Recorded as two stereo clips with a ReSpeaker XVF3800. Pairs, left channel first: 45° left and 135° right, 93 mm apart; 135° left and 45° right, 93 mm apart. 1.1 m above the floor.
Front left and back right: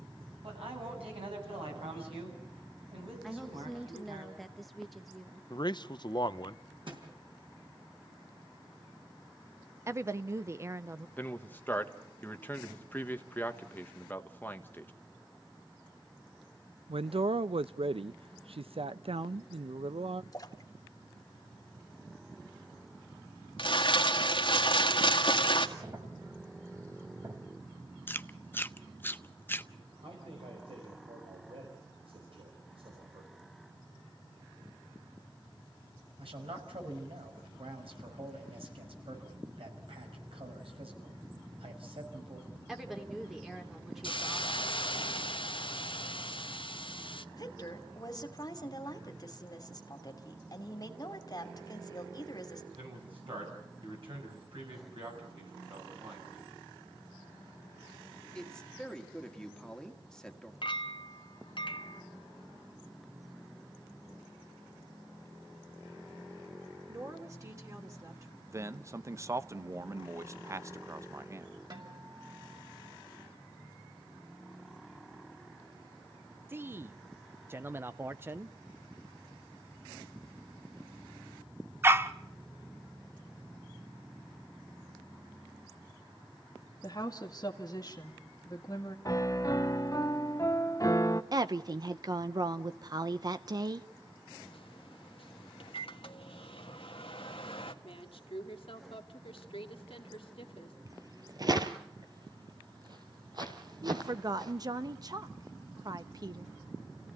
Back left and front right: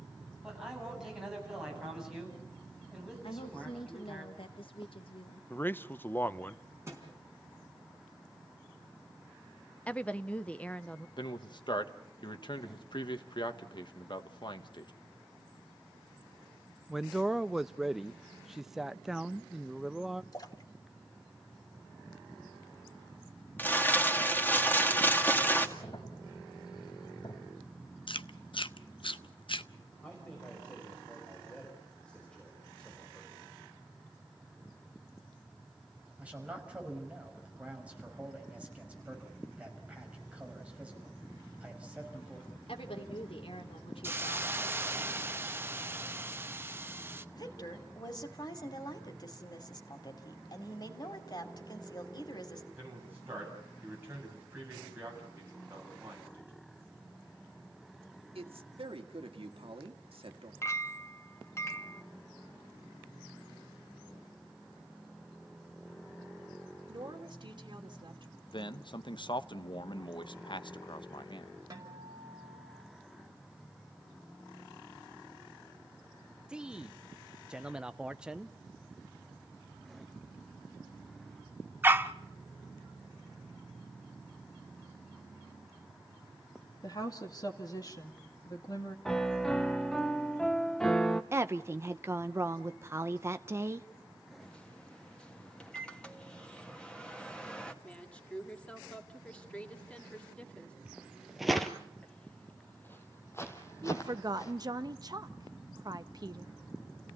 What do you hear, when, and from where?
0.4 s a man speaking: 130° right, 9.5 m
3.2 s a woman speaking: 135° left, 1.3 m
5.5 s a man speaking: 70° left, 0.6 m
6.9 s a thud: 105° right, 4.5 m
9.9 s a woman speaking: 160° right, 0.6 m
11.2 s a man speaking: 110° left, 1.5 m
16.9 s a man speaking: 130° right, 0.6 m
20.3 s a splash: 95° left, 1.5 m
23.6 s crumpling: 65° left, 2 m
25.8 s a crack: 170° left, 2.5 m
28.1 s chewing: 115° left, 0.5 m
30.0 s a man speaking: 145° right, 5 m
36.2 s a man speaking: 120° right, 5.5 m
42.7 s a woman speaking: 140° left, 3 m
44.0 s a hiss: 20° left, 0.7 m
47.4 s a woman speaking: 90° left, 2.5 m
52.8 s a man speaking: 110° right, 6 m
58.4 s a man speaking: 40° right, 1.7 m
60.6 s a clink: 75° left, 1.3 m
66.9 s a woman speaking: 80° right, 3 m
68.5 s a man speaking: 165° left, 0.6 m
71.7 s a guitar: 95° right, 5.5 m
76.5 s a man speaking: 110° right, 0.5 m
81.8 s a dog barking: 95° right, 0.7 m
86.8 s a woman speaking: 90° left, 2 m
89.0 s a piano: 55° left, 0.9 m
91.3 s a woman speaking: 100° right, 0.7 m
94.4 s a microwave: 55° left, 1.6 m
97.8 s a woman speaking: 60° left, 2 m
100.8 s footsteps: 115° right, 1.4 m; by 104.5 s 175° right, 2.5 m
103.8 s a woman speaking: 90° right, 0.9 m